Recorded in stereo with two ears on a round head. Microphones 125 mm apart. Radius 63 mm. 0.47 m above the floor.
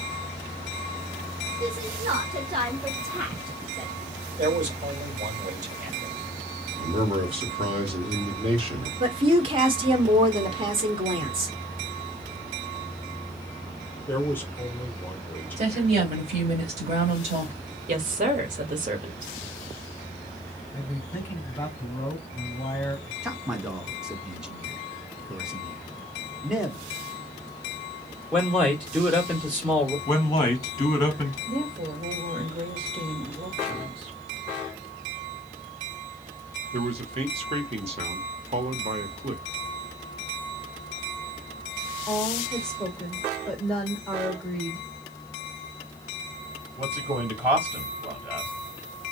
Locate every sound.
1.6 s a woman speaking: 55° right (ahead or behind), 1.8 m; by 4.0 s 10° left (ahead or behind), 1.1 m
4.4 s a man speaking: 60° right (ahead or behind), 2 m
6.8 s a man speaking: 40° right (ahead or behind), 1.6 m
9.0 s a woman speaking: 40° right (ahead or behind), 1.2 m
14.1 s a man speaking: 15° left (ahead or behind), 0.9 m
15.6 s a woman speaking: 50° right (ahead or behind), 1.7 m
17.9 s a woman speaking: 60° right (ahead or behind), 1.3 m
20.7 s a man speaking: 20° left (ahead or behind), 1.7 m
23.2 s a man speaking: 5° right (ahead or behind), 0.8 m
28.3 s a man speaking: 10° right (ahead or behind), 1.6 m
30.1 s a man speaking: 25° left (ahead or behind), 1.2 m
31.5 s a woman speaking: 45° right (ahead or behind), 1.9 m
36.7 s a man speaking: 45° right (ahead or behind), 0.9 m
42.1 s a woman speaking: centre (ahead or behind), 1.4 m
46.8 s a man speaking: 20° right (ahead or behind), 1.7 m